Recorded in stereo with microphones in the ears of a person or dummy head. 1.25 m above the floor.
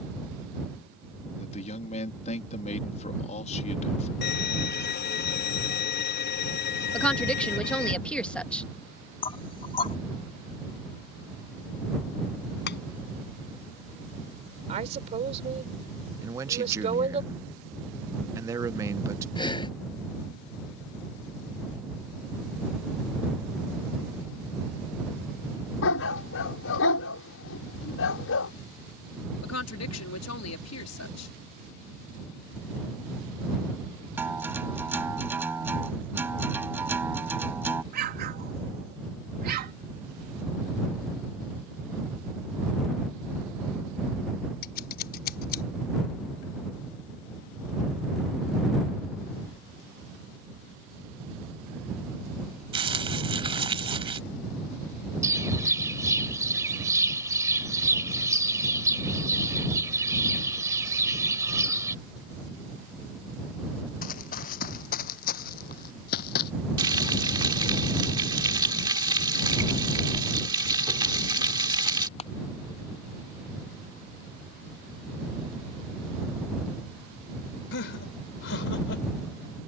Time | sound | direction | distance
1.4 | a man speaking | 40° left (ahead or behind) | ?
4.2 | a violin | 50° left (ahead or behind) | ?
6.9 | a woman speaking | 5° left (ahead or behind) | ?
9.2 | knocking | 30° left (ahead or behind) | ?
12.7 | chopping | 60° left (ahead or behind) | ?
14.7 | a woman speaking | 40° right (ahead or behind) | ?
16.2 | a man speaking | 15° right (ahead or behind) | ?
19.4 | breathing | 25° left (ahead or behind) | ?
25.8 | a dog barking | 65° left (ahead or behind) | ?
29.4 | a woman speaking | 75° left (ahead or behind) | ?
34.2 | a guitar | 10° right (ahead or behind) | ?
37.9 | an explosion | 45° right (ahead or behind) | ?
44.6 | scissors | 55° left (ahead or behind) | ?
52.7 | crumpling | 25° right (ahead or behind) | ?
55.2 | a bird | 10° right (ahead or behind) | ?
64.0 | running footsteps | 50° left (ahead or behind) | ?
66.8 | frying | 20° right (ahead or behind) | ?
72.2 | crushing | 35° left (ahead or behind) | ?
77.7 | laughter | 65° left (ahead or behind) | ?